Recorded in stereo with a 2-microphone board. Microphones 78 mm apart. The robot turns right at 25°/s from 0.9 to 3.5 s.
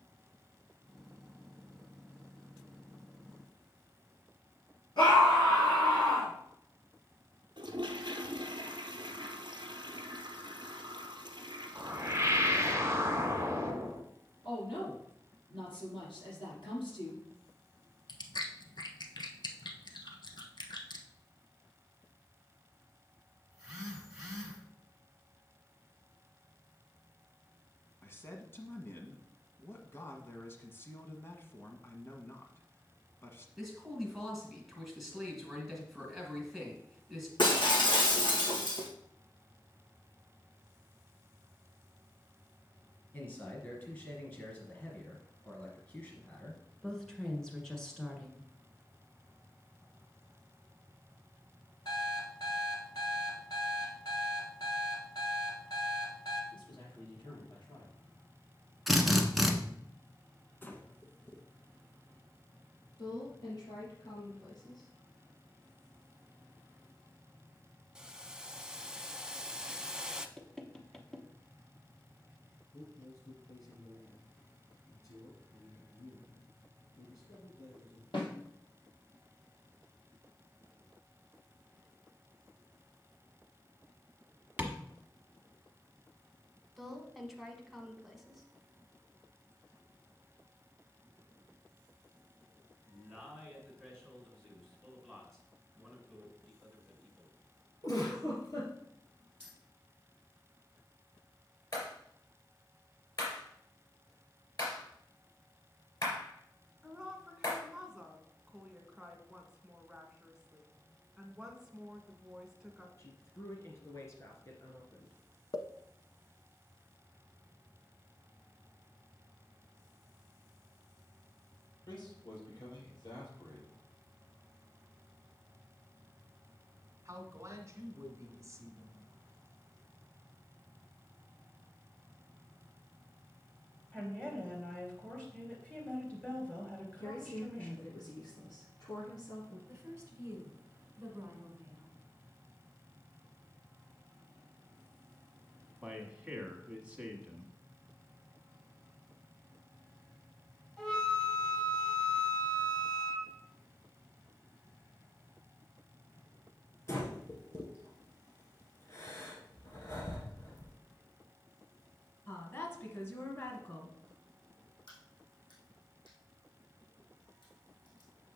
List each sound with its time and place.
5.0 s a scream: 65° left (ahead or behind), 3 m
7.6 s a toilet flushing: 80° right, 0.8 m
11.8 s a whoosh: 35° right (ahead or behind), 1.1 m
14.4 s a woman speaking: 75° left (ahead or behind), 4 m
18.1 s chewing: 65° left (ahead or behind), 0.9 m
23.5 s a phone buzzing: 5° right (ahead or behind), 1.6 m
28.0 s a man speaking: 30° left (ahead or behind), 1.2 m
33.6 s a man speaking: centre (ahead or behind), 2 m
37.4 s breaking glass: 75° left (ahead or behind), 1.5 m
43.1 s a man speaking: 30° left (ahead or behind), 1.8 m
46.8 s a woman speaking: 5° left (ahead or behind), 1.8 m
51.9 s an alarm clock: 60° left (ahead or behind), 1.5 m
56.5 s a man speaking: 65° left (ahead or behind), 3.5 m
58.9 s a drill: 5° right (ahead or behind), 1.0 m
60.6 s breathing: 25° left (ahead or behind), 0.9 m
63.0 s a woman speaking: 60° left (ahead or behind), 3 m
68.0 s boiling: 10° right (ahead or behind), 0.5 m
70.4 s knocking: 5° left (ahead or behind), 0.8 m
72.7 s a man speaking: 55° left (ahead or behind), 4.5 m
78.1 s a snare drum: 75° left (ahead or behind), 3.5 m
84.6 s tapping: 20° right (ahead or behind), 1.1 m
86.8 s a woman speaking: centre (ahead or behind), 1.2 m
92.8 s a man speaking: 5° left (ahead or behind), 2 m
97.8 s a giggle: 50° left (ahead or behind), 4 m
99.4 s keys jangling: 65° left (ahead or behind), 3 m
101.7 s a clap: 55° left (ahead or behind), 3 m
106.8 s a woman speaking: 10° right (ahead or behind), 1.4 m
113.0 s a woman speaking: 40° left (ahead or behind), 2.5 m
115.5 s a pop: 50° left (ahead or behind), 0.5 m
121.9 s a man speaking: 65° left (ahead or behind), 4 m
127.0 s a woman speaking: 35° right (ahead or behind), 1.2 m
133.9 s a woman speaking: 15° left (ahead or behind), 2.5 m
137.0 s a woman speaking: 55° left (ahead or behind), 4.5 m
139.7 s a woman speaking: 25° right (ahead or behind), 1.7 m
145.8 s a man speaking: 15° right (ahead or behind), 1.1 m
150.8 s a flute: 15° left (ahead or behind), 1.8 m
156.9 s breathing: 40° left (ahead or behind), 2.5 m
162.3 s a woman speaking: 35° left (ahead or behind), 2 m
164.9 s a crack: 70° left (ahead or behind), 3.5 m